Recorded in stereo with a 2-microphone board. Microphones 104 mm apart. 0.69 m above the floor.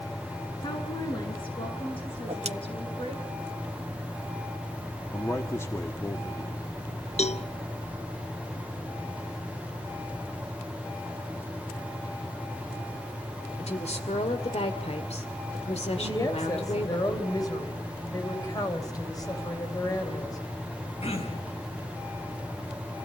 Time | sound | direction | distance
0.6 | a woman speaking | 40° left (ahead or behind) | 6.5 m
2.1 | a whoosh | 75° right (ahead or behind) | 1.2 m
5.1 | a man speaking | 25° left (ahead or behind) | 1.4 m
7.2 | a cowbell | 75° left (ahead or behind) | 0.6 m
13.6 | a woman speaking | 70° left (ahead or behind) | 2 m
16.0 | a woman speaking | 35° left (ahead or behind) | 3.5 m
21.0 | throat clearing | 65° left (ahead or behind) | 4.5 m